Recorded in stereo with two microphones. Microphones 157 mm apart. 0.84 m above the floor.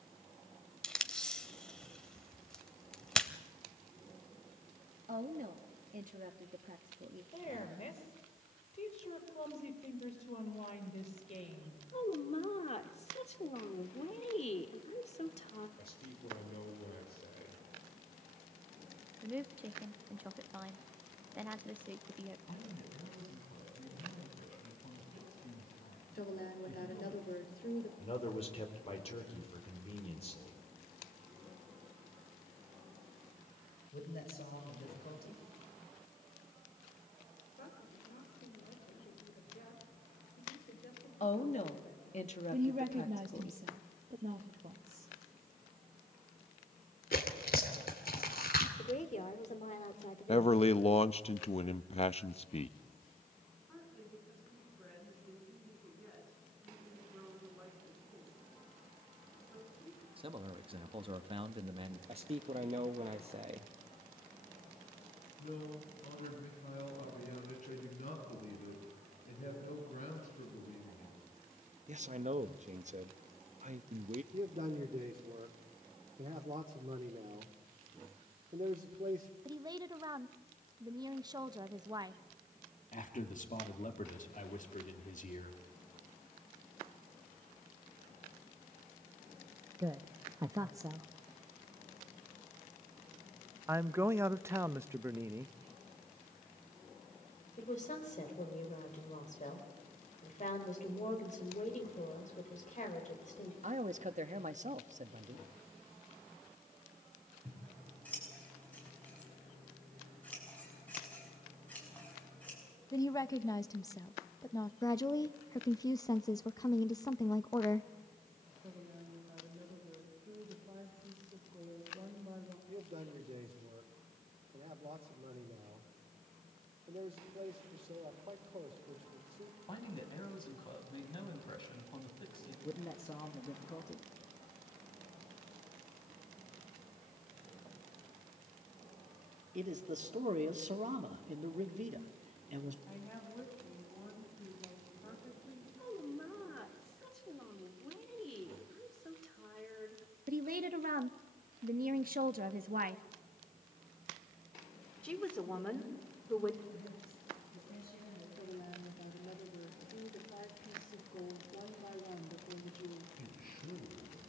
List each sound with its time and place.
0.8 s tape being pulled: 5° left (ahead or behind), 1.1 m
5.1 s a woman speaking: 60° right (ahead or behind), 1.1 m
7.3 s a woman speaking: 45° left (ahead or behind), 3.5 m
11.9 s a woman speaking: 45° left (ahead or behind), 1.8 m
15.8 s a man speaking: 80° left, 3.5 m
19.2 s a woman speaking: 10° right (ahead or behind), 1.2 m
22.5 s a man speaking: 60° left (ahead or behind), 5.5 m
26.1 s a woman speaking: 80° left, 2.5 m
28.0 s a man speaking: 40° left (ahead or behind), 3.5 m
33.9 s a man speaking: 80° left, 5 m
37.6 s a woman speaking: 80° left, 3.5 m
41.2 s a woman speaking: 50° left (ahead or behind), 1.6 m
42.5 s a woman speaking: 50° right (ahead or behind), 1.3 m
47.1 s tearing paper: 75° left (ahead or behind), 2.5 m
48.8 s a woman speaking: 50° left (ahead or behind), 2 m
50.3 s a man speaking: 40° left (ahead or behind), 0.7 m
53.7 s a woman speaking: centre (ahead or behind), 9 m
60.2 s a man speaking: 35° right (ahead or behind), 1.1 m
62.1 s a man speaking: 40° right (ahead or behind), 0.8 m
65.4 s a man speaking: 55° left (ahead or behind), 7.5 m
71.9 s a man speaking: 50° right (ahead or behind), 0.8 m
74.3 s a man speaking: 40° right (ahead or behind), 1.7 m
79.5 s a woman speaking: 25° right (ahead or behind), 0.8 m
82.9 s a man speaking: 55° left (ahead or behind), 1.9 m
89.8 s a woman speaking: 20° right (ahead or behind), 0.6 m
93.7 s a man speaking: 15° right (ahead or behind), 0.5 m
97.6 s a woman speaking: 50° left (ahead or behind), 4.5 m
103.6 s a man speaking: 50° right (ahead or behind), 1.1 m
107.5 s scissors: 10° left (ahead or behind), 7 m
112.9 s a woman speaking: 20° left (ahead or behind), 0.8 m
114.8 s a woman speaking: 25° left (ahead or behind), 0.6 m
118.6 s a woman speaking: 15° right (ahead or behind), 4 m
122.7 s a man speaking: 35° right (ahead or behind), 2 m
129.7 s a man speaking: 30° left (ahead or behind), 4.5 m
132.6 s a man speaking: 20° left (ahead or behind), 1.3 m
139.6 s a man speaking: 50° right (ahead or behind), 1.7 m
142.9 s a woman speaking: 15° left (ahead or behind), 6.5 m
145.8 s a woman speaking: centre (ahead or behind), 2.5 m
150.3 s a woman speaking: 65° right (ahead or behind), 0.9 m
155.0 s a woman speaking: 10° left (ahead or behind), 3 m
156.7 s a woman speaking: 80° left, 6.5 m
158.4 s a woman speaking: 60° left (ahead or behind), 2.5 m
163.2 s a man speaking: 75° left (ahead or behind), 4.5 m